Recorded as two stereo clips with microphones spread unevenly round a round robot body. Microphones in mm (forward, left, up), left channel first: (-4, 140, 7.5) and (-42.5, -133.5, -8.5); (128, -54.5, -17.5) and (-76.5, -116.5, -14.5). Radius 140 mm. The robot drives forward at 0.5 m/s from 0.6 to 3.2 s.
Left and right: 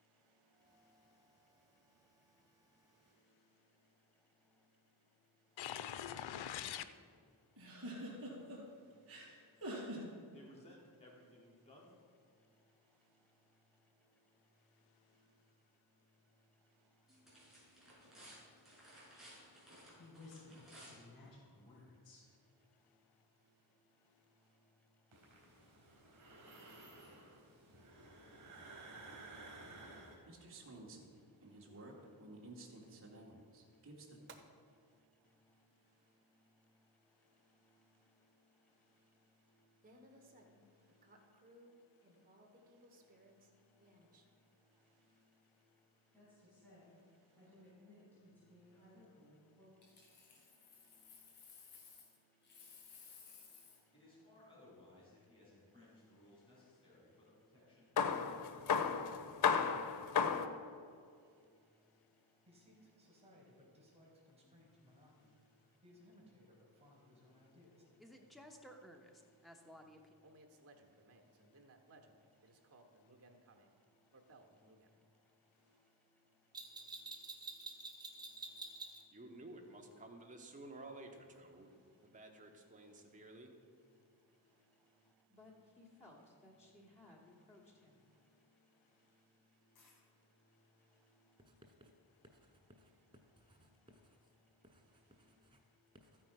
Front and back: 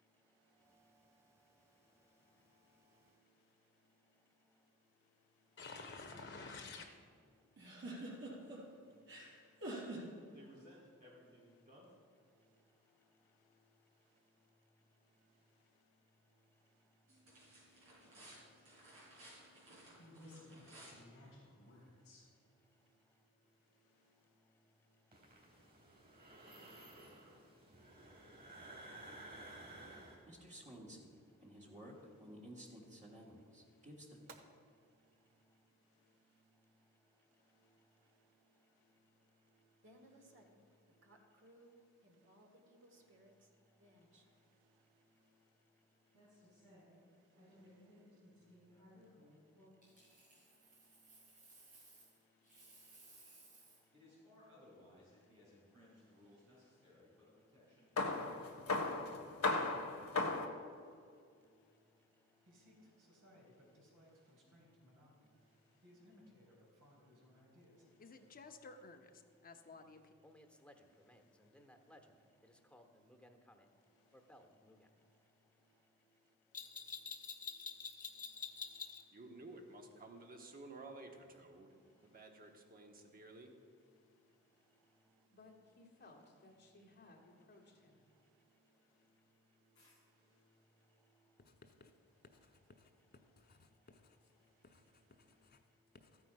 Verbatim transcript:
They resent everything you've done. You whispered some magic words. Mister Swainsey, in his work on the instincts of animals, gives the Then of a sudden, the cock crew and all the evil spirits vanished. That's to say, I didn't admit it to its being article. It is far otherwise if he has infringed the rules necessary for the protection. He seeks society but dislikes constraint and monotony. He is an imitator but fond of his own ideas. Is it jest or earnest? Asked Lottie of people. Only its legend remains, and in that legend it is called the Mugen Kame, or Bell Mugen. You knew it must come to this sooner or later, Toad, the Badger explained severely. But he felt that she had reproached him.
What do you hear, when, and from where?
5.6 s a whoosh: 70° left, 0.5 m
7.6 s a giggle: 140° right, 4 m
10.3 s a man speaking: 145° left, 1.7 m
17.1 s tearing paper: 175° left, 5 m
20.0 s a woman speaking: 75° left, 3.5 m
25.1 s breathing: 120° right, 4 m
30.3 s a man speaking: 115° right, 1.6 m
34.3 s a gunshot: 145° right, 1.0 m
39.8 s a woman speaking: 150° right, 1.7 m
46.1 s a woman speaking: 165° left, 5 m
49.8 s a dropped coin: 135° left, 2.5 m
53.9 s a man speaking: 155° left, 5 m
58.0 s hammering: 55° left, 0.7 m
62.5 s a man speaking: 165° right, 3.5 m
68.0 s a woman speaking: 10° right, 0.8 m
70.2 s a man speaking: 70° right, 1.2 m
76.5 s a bell: 25° right, 0.9 m
79.1 s a man speaking: 140° right, 1.2 m
85.3 s a woman speaking: 15° left, 1.7 m
89.8 s a dropped coin: 95° left, 4 m
91.4 s writing: 25° right, 1.0 m